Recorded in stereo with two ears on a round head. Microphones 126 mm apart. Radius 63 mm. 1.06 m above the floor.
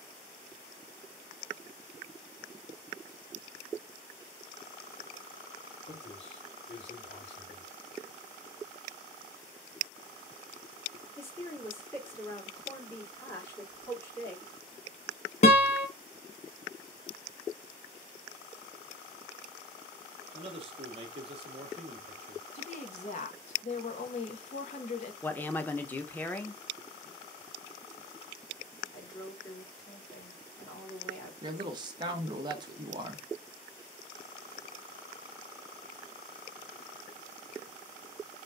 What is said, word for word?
But this is impossible. His theory was fixed around corned beef hash with poached egg. Another schoolmate gives us a more human picture. To be exact, there were only four hundred... What am I going to do, Perry? I drove through something and all the way out. You're a little scoundrel, that's what you are.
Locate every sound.
5.9 s a man speaking: 50° left (ahead or behind), 3 m
11.2 s a woman speaking: 20° left (ahead or behind), 3 m
15.4 s a guitar: 50° left (ahead or behind), 1.1 m
20.3 s a man speaking: 45° right (ahead or behind), 1.7 m
22.6 s a woman speaking: 50° left (ahead or behind), 1.3 m
25.2 s a woman speaking: 15° left (ahead or behind), 0.8 m
28.9 s a woman speaking: 30° left (ahead or behind), 3 m
31.4 s a woman speaking: 35° right (ahead or behind), 1.4 m